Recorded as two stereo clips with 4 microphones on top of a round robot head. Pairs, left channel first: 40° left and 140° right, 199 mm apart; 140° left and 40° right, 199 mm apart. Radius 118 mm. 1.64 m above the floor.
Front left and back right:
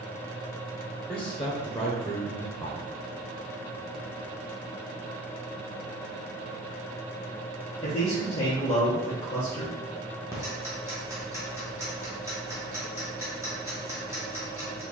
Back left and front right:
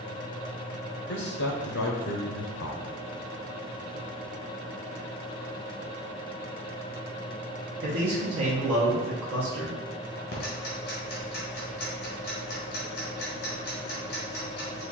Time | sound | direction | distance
1.1 | a man speaking | 130° left | 0.6 m
7.8 | a man speaking | 40° right | 1.2 m
10.3 | ticking | 150° left | 0.9 m